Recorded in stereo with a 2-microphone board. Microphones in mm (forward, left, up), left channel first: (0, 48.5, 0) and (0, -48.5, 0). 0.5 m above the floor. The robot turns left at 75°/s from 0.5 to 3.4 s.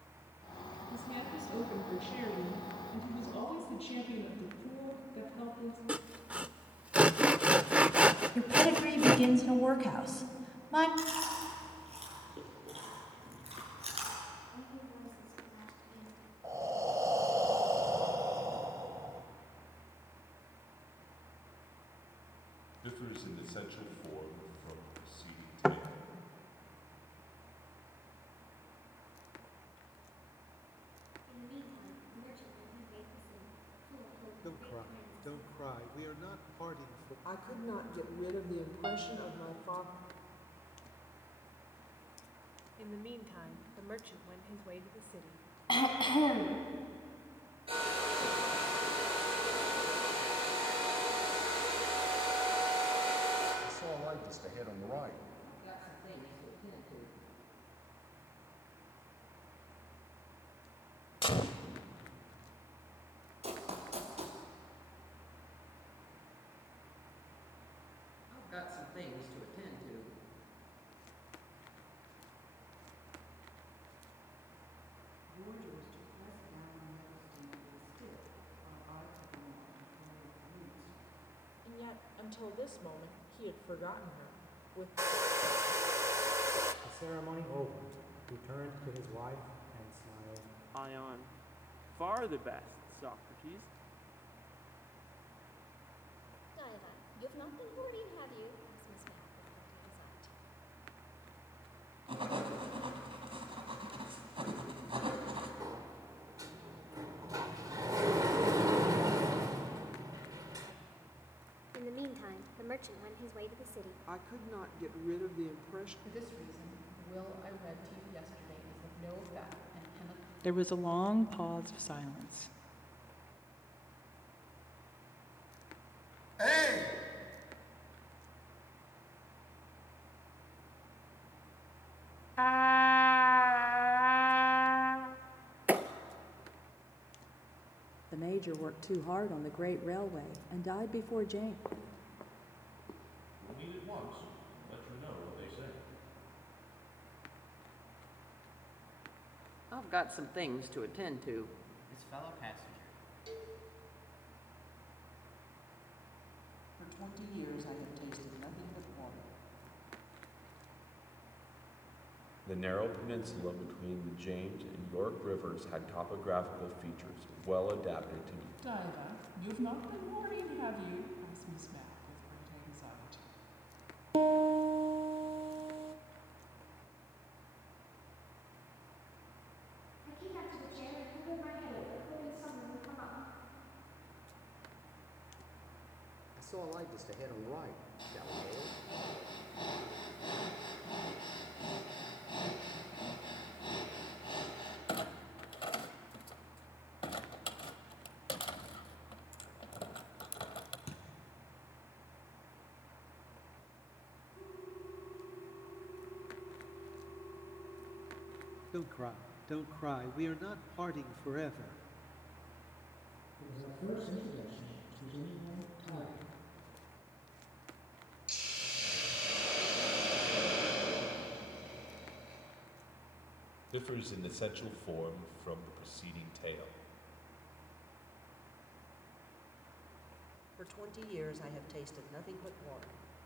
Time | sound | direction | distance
0.9 | a woman speaking | 100° right | 9 m
5.9 | sawing | 15° right (ahead or behind) | 0.6 m
8.3 | a woman speaking | centre (ahead or behind) | 3 m
11.0 | chewing | 80° right | 7 m
14.4 | a woman speaking | 40° left (ahead or behind) | 8 m
16.4 | breathing | 30° right (ahead or behind) | 1.7 m
22.8 | a man speaking | 55° left (ahead or behind) | 3.5 m
25.6 | knocking | centre (ahead or behind) | 0.7 m
31.3 | a woman speaking | 70° right (ahead or behind) | 7 m
34.4 | a man speaking | 40° left (ahead or behind) | 1.6 m
37.2 | a woman speaking | 55° left (ahead or behind) | 2.5 m
38.8 | a piano | 50° right (ahead or behind) | 0.6 m
42.8 | a woman speaking | 15° right (ahead or behind) | 1.6 m
45.7 | throat clearing | 55° left (ahead or behind) | 2.5 m
47.7 | a hair dryer | 60° right (ahead or behind) | 9 m
53.6 | a man speaking | 30° right (ahead or behind) | 3 m
55.4 | a woman speaking | 75° left (ahead or behind) | 8 m
61.2 | a gunshot | 60° left (ahead or behind) | 1.2 m
63.4 | running footsteps | 85° right | 5 m
68.3 | a woman speaking | 5° left (ahead or behind) | 6.5 m
75.3 | a woman speaking | 75° right (ahead or behind) | 5.5 m
81.7 | a woman speaking | 50° left (ahead or behind) | 1.9 m
85.0 | a hair dryer | 30° right (ahead or behind) | 1.1 m
86.8 | a man speaking | 25° right (ahead or behind) | 1.9 m
90.7 | a man speaking | 20° right (ahead or behind) | 0.7 m
96.6 | a woman speaking | 50° left (ahead or behind) | 1.8 m
102.1 | writing | 60° right (ahead or behind) | 3 m
105.6 | a sliding door | 35° right (ahead or behind) | 1.8 m
111.7 | a woman speaking | 25° right (ahead or behind) | 1.1 m
114.1 | a woman speaking | 10° right (ahead or behind) | 1.1 m
116.0 | a woman speaking | 5° right (ahead or behind) | 3 m
120.4 | a woman speaking | 15° left (ahead or behind) | 0.7 m
126.4 | a shout | 5° left (ahead or behind) | 3.5 m
132.4 | a trumpet | 20° left (ahead or behind) | 0.8 m
135.7 | a thud | 15° right (ahead or behind) | 1.1 m
138.1 | a woman speaking | 30° left (ahead or behind) | 0.8 m
141.7 | footsteps | 20° left (ahead or behind) | 1.9 m
143.3 | a man speaking | 60° right (ahead or behind) | 3.5 m
149.7 | a woman speaking | 15° right (ahead or behind) | 0.9 m
151.9 | a man speaking | 10° left (ahead or behind) | 3 m
153.3 | a cowbell | 55° right (ahead or behind) | 2.5 m
156.8 | a woman speaking | 50° left (ahead or behind) | 4 m
162.5 | a man speaking | centre (ahead or behind) | 2.5 m
168.6 | a woman speaking | 60° right (ahead or behind) | 2.5 m
174.1 | a piano | 65° right (ahead or behind) | 0.9 m
180.1 | a woman speaking | 20° left (ahead or behind) | 6 m
186.4 | a man speaking | 30° right (ahead or behind) | 1.5 m
188.0 | breathing | 50° left (ahead or behind) | 3 m
194.9 | a clunk | 60° left (ahead or behind) | 1.1 m
200.9 | a thud | 85° left | 2.5 m
204.4 | a ringtone | 40° left (ahead or behind) | 9 m
208.7 | a man speaking | centre (ahead or behind) | 0.8 m
213.4 | a man speaking | 80° left | 7 m
218.3 | a hiss | 10° right (ahead or behind) | 9 m
223.7 | a man speaking | 65° left (ahead or behind) | 1.8 m
230.6 | a woman speaking | 5° left (ahead or behind) | 2.5 m